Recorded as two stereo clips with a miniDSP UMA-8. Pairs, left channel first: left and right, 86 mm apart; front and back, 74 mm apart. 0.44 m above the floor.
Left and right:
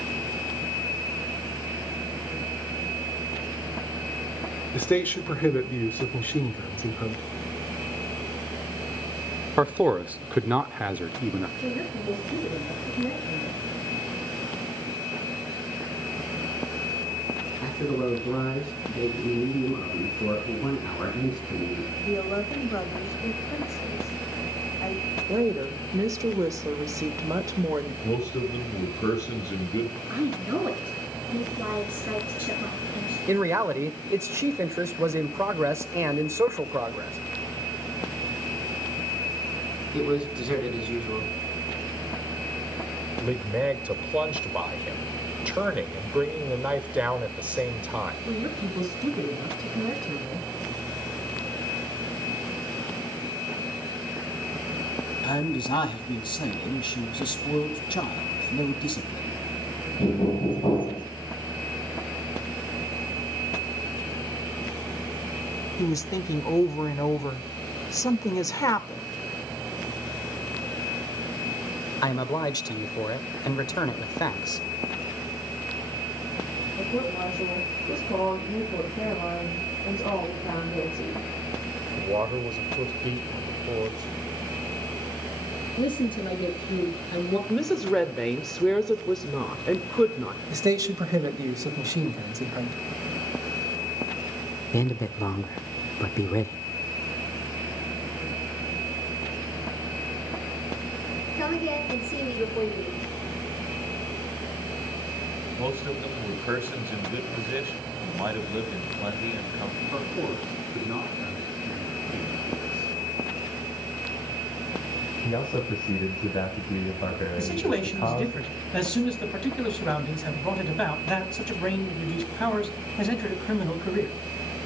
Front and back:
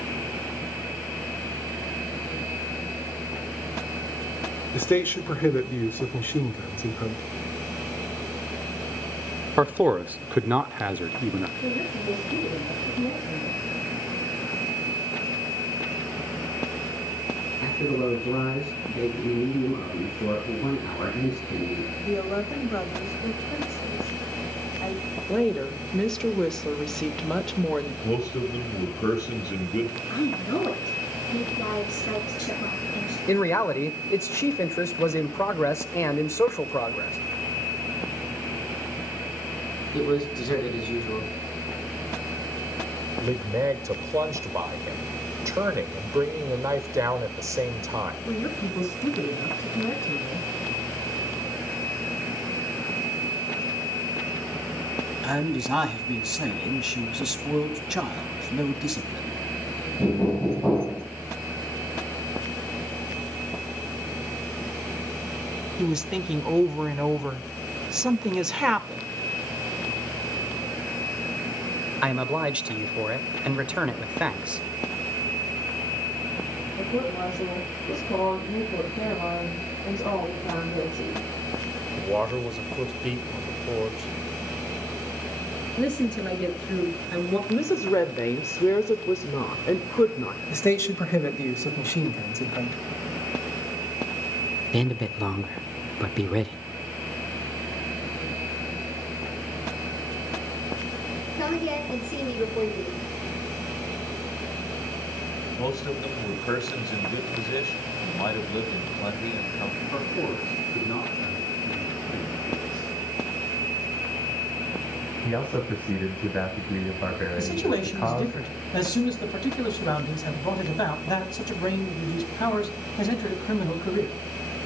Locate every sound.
4.7 s a man speaking: 35° left, 1.2 m
9.6 s a man speaking: 140° right, 0.8 m
11.6 s a woman speaking: 10° left, 5 m
17.6 s a man speaking: 20° left, 5 m
22.0 s a woman speaking: 40° left, 2.5 m
25.3 s a woman speaking: 80° right, 1.6 m
28.0 s a man speaking: 40° left, 7.5 m
30.1 s a woman speaking: 25° right, 8 m
33.3 s a man speaking: 40° right, 1.3 m
39.9 s a man speaking: 10° right, 5 m
43.2 s a man speaking: 160° right, 2.0 m
48.2 s a woman speaking: 50° right, 5 m
55.2 s a man speaking: 100° left, 3 m
60.0 s knocking: 75° left, 8.5 m
65.8 s a woman speaking: 105° left, 1.0 m
72.0 s a man speaking: 110° left, 1.3 m
76.8 s a woman speaking: 25° left, 8 m
82.0 s a man speaking: 100° right, 1.6 m
85.8 s a woman speaking: 75° left, 5.5 m
87.5 s a woman speaking: 10° left, 1.3 m
90.5 s a man speaking: 50° right, 1.8 m
94.7 s a man speaking: 90° left, 0.8 m
101.3 s a woman speaking: 35° left, 6.5 m
105.6 s a man speaking: 30° right, 2.5 m
109.9 s a man speaking: 25° right, 5.5 m
115.2 s a man speaking: 70° left, 3 m
117.4 s a man speaking: 10° left, 3.5 m